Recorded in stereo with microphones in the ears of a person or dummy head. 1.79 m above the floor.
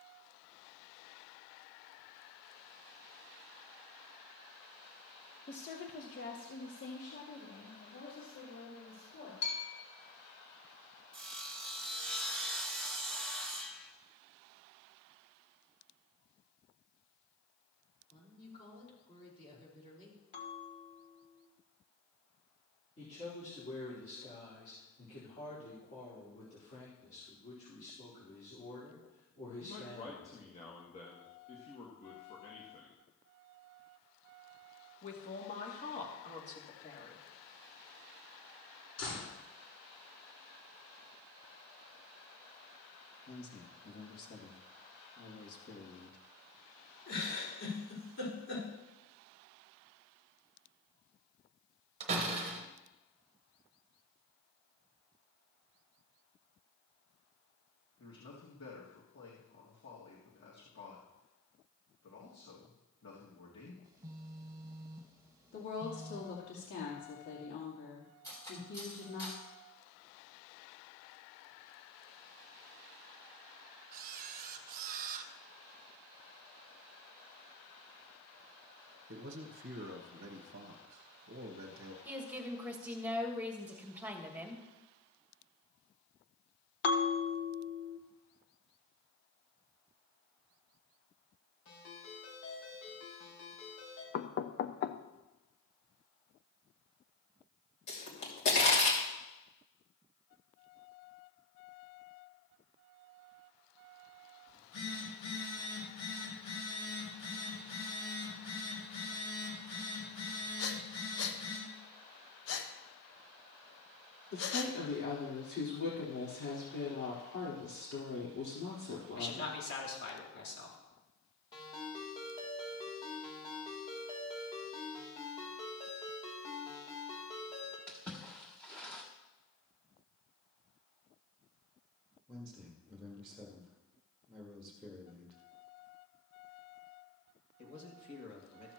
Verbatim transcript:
The servant was dressed in the same shining way. What was the robe of his for? One, you call it, queried the other bitterly. He chose to wear a disguise and can hardly quarrel with the frankness with which we spoke of his order or his family. You might write to me now and then if you were good for anything. With all my heart, answered the fairy. Wednesday, November seventh. Always buried. There is nothing better for playing upon the folly of the passer-by, but also nothing more dangerous. The world still looked askance at Lady Ongar, and Hugh did not. It wasn't fear of Reddy Fox or Redtail. He has given Christie no reason to complain of him. The fate of the others whose wickedness has been a part of the story was not so pleasant. I should not be satisfied with myself. Wednesday, November seventh. I rose very late. It wasn't fear of Red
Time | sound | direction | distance
5.5 | a woman speaking | 35° left (ahead or behind) | 1.1 m
9.4 | a bell | 55° left (ahead or behind) | 3.5 m
11.1 | sawing | centre (ahead or behind) | 0.9 m
18.1 | a woman speaking | 35° left (ahead or behind) | 5 m
20.3 | a bell | 50° left (ahead or behind) | 2 m
23.0 | a man speaking | 40° left (ahead or behind) | 3.5 m
29.6 | a man speaking | 35° left (ahead or behind) | 1.7 m
35.0 | a man speaking | 45° left (ahead or behind) | 2.5 m
39.0 | a door slam | 75° left (ahead or behind) | 4 m
43.3 | a man speaking | 50° left (ahead or behind) | 2 m
47.1 | a giggle | 80° left | 4.5 m
52.0 | a door slam | 35° right (ahead or behind) | 0.9 m
58.0 | a man speaking | 60° left (ahead or behind) | 2 m
63.8 | a phone buzzing | 15° right (ahead or behind) | 1.4 m
65.5 | a woman speaking | 65° left (ahead or behind) | 2 m
68.2 | cutlery clinking | 20° left (ahead or behind) | 3.5 m
73.9 | a camera shutter | 40° right (ahead or behind) | 0.5 m
79.1 | a man speaking | 50° right (ahead or behind) | 0.9 m
82.0 | a woman speaking | 5° right (ahead or behind) | 1.4 m
86.8 | a bell | 60° left (ahead or behind) | 1.0 m
91.7 | a ringtone | 75° left (ahead or behind) | 4.5 m
94.1 | knocking | 50° left (ahead or behind) | 0.5 m
97.9 | a pop | 60° left (ahead or behind) | 2.5 m
104.5 | a phone buzzing | 65° left (ahead or behind) | 3 m
110.6 | breathing | 80° left | 1.2 m
114.3 | a woman speaking | 60° left (ahead or behind) | 4 m
119.2 | a man speaking | 65° left (ahead or behind) | 4 m
121.5 | a ringtone | 25° left (ahead or behind) | 3 m
127.9 | a splash | 10° left (ahead or behind) | 2 m
132.3 | a man speaking | 5° left (ahead or behind) | 1.5 m
137.6 | a man speaking | 40° left (ahead or behind) | 2 m